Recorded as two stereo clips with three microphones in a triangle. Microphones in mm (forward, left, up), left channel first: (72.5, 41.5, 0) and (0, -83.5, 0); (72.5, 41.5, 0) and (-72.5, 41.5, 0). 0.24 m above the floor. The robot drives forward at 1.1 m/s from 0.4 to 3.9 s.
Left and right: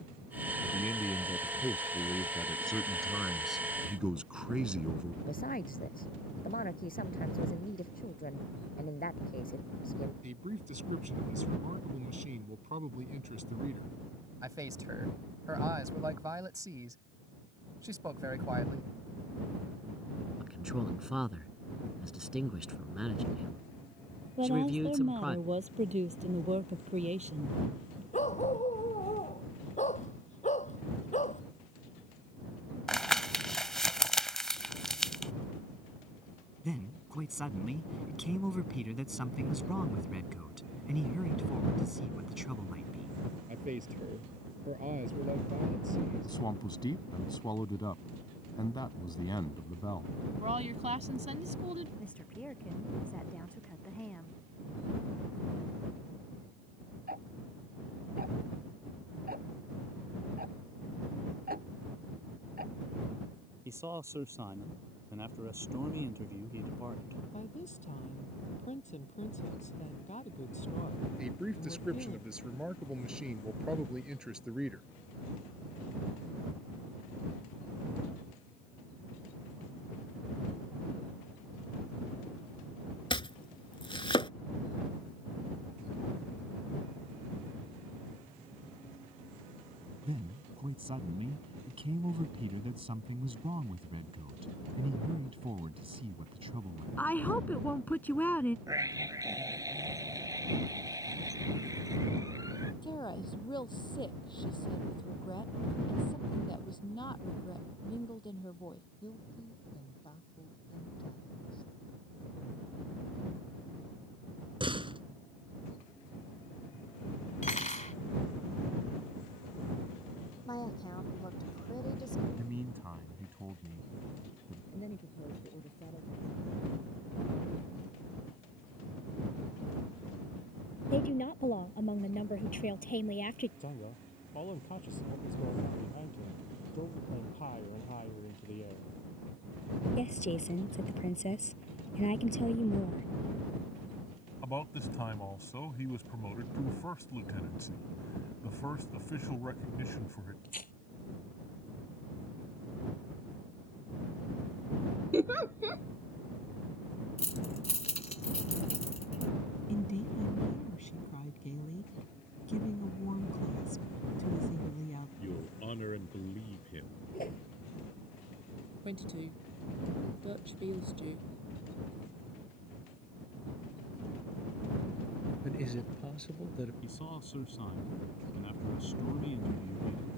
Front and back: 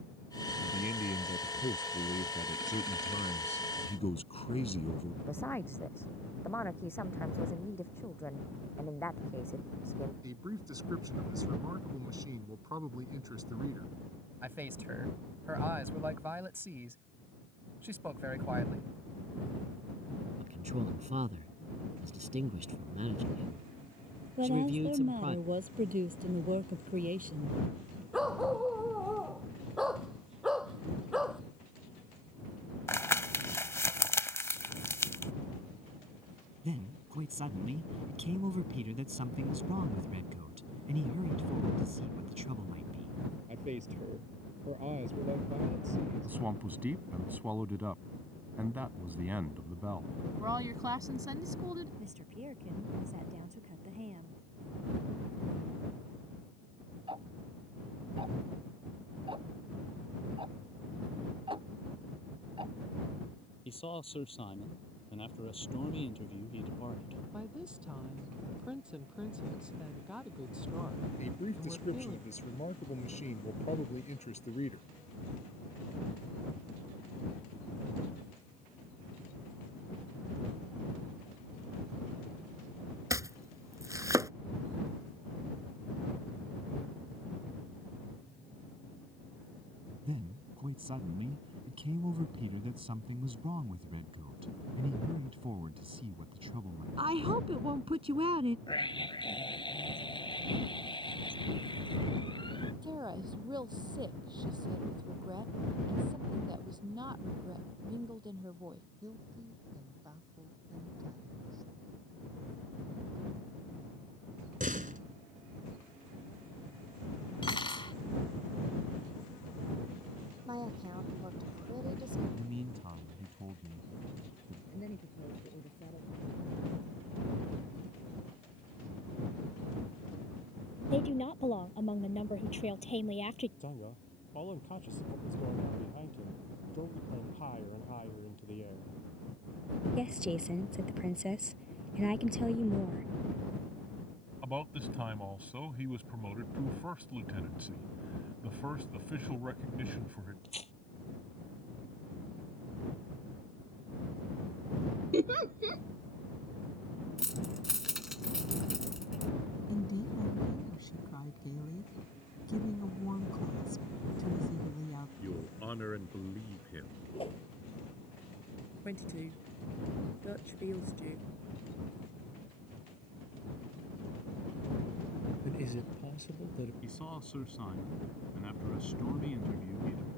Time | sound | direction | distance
0.6 | a man speaking | 15° right | ?
5.2 | a woman speaking | 75° left | ?
10.2 | a man speaking | 120° right | ?
14.4 | a man speaking | 130° right | ?
20.4 | a man speaking | 155° left | ?
24.4 | a woman speaking | 160° right | ?
28.1 | a dog barking | 95° left | ?
32.9 | crumpling | 20° right | ?
36.6 | a man speaking | 150° left | ?
43.5 | a man speaking | 145° right | ?
46.2 | a man speaking | 105° left | ?
50.4 | a woman speaking | 125° right | ?
52.0 | a woman speaking | 140° left | ?
57.1 | ticking | 125° right | ?
63.6 | a man speaking | 50° right | ?
67.3 | a woman speaking | 95° left | ?
71.2 | a man speaking | 35° right | ?
83.1 | chopping | 110° left | ?
90.0 | a man speaking | 150° right | ?
97.0 | a woman speaking | 135° left | ?
98.7 | a scream | 55° right | ?
102.8 | a woman speaking | 120° left | ?
109.0 | a woman speaking | 115° left | ?
114.6 | a door slam | 170° right | ?
117.4 | cutlery clinking | 50° left | ?
120.5 | a woman speaking | 120° left | ?
122.3 | a man speaking | 170° left | ?
124.7 | a woman speaking | 20° left | ?
130.9 | a woman speaking | 40° left | ?
133.6 | a man speaking | 30° left | ?
140.0 | a woman speaking | 95° left | ?
144.4 | a man speaking | 110° left | ?
150.4 | tearing paper | 45° left | ?
155.1 | a giggle | 165° left | ?
157.2 | keys jangling | 95° left | ?
159.7 | a woman speaking | 55° left | ?
165.2 | a man speaking | 75° left | ?
167.1 | a whoosh | 50° left | ?
168.8 | a woman speaking | 75° right | ?
175.4 | a man speaking | 25° right | ?
176.8 | a man speaking | 80° left | ?